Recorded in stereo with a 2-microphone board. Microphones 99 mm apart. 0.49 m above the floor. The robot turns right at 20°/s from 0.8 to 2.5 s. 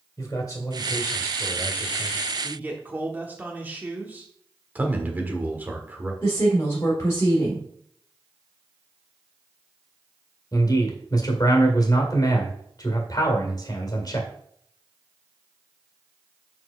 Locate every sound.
0.2 s a man speaking: 35° left (ahead or behind), 2 m; by 2.2 s 15° left (ahead or behind), 2 m
2.4 s a man speaking: 20° right (ahead or behind), 1.0 m
4.8 s a man speaking: 20° right (ahead or behind), 1.2 m
6.2 s a woman speaking: 30° left (ahead or behind), 1.7 m
10.5 s a man speaking: 40° left (ahead or behind), 1.9 m